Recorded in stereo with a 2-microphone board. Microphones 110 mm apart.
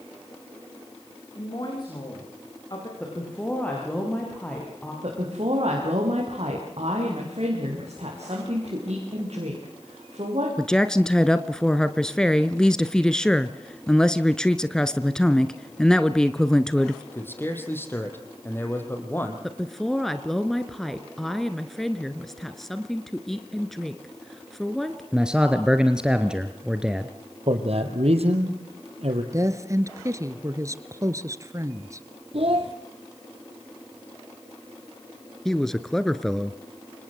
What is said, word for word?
Good morning, Solon. Oh, but, but before I blow my pipe, uh, but before I blow my pipe, I and a friend here must have something to eat and drink. For what? With Jackson tied up before Harper's Ferry, Lee's defeat is sure, unless he retreats across the Potomac, and that would be equivalent to a defeat. Could scarcely stir it, and there was but one. But before I blow my pipe, I and my friend here must have something to eat and drink. For one. And I saw that Bergen and Stavanger were dead. For that reason, ever death and pity were his closest friends. Yeah. He was a clever fellow,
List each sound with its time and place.
1.4 s a woman speaking: 40° left (ahead or behind), 9 m
3.0 s a woman speaking: 10° left (ahead or behind), 7.5 m
5.0 s a woman speaking: 60° right (ahead or behind), 7.5 m
10.6 s a woman speaking: 5° left (ahead or behind), 1.2 m
17.1 s a man speaking: 20° left (ahead or behind), 4.5 m
19.4 s a woman speaking: centre (ahead or behind), 1.4 m
25.1 s a man speaking: 5° right (ahead or behind), 1.4 m
27.5 s a man speaking: 65° right (ahead or behind), 4 m
29.3 s a woman speaking: 30° right (ahead or behind), 1.4 m
32.3 s a child speaking: 60° right (ahead or behind), 1.9 m
35.5 s a man speaking: 5° left (ahead or behind), 1.3 m